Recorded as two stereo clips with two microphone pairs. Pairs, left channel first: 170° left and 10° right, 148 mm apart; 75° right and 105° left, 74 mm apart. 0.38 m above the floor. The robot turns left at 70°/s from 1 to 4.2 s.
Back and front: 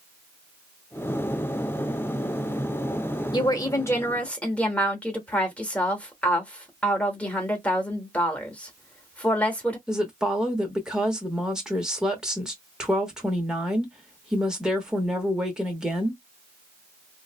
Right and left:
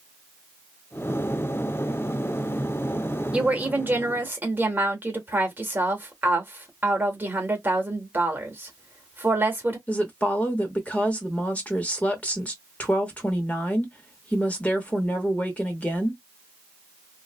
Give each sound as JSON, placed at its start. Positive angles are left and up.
{"t": 3.3, "sound": "a woman speaking", "azimuth_deg": 160, "distance_m": 0.8}
{"t": 9.9, "sound": "a woman speaking", "azimuth_deg": -90, "distance_m": 0.8}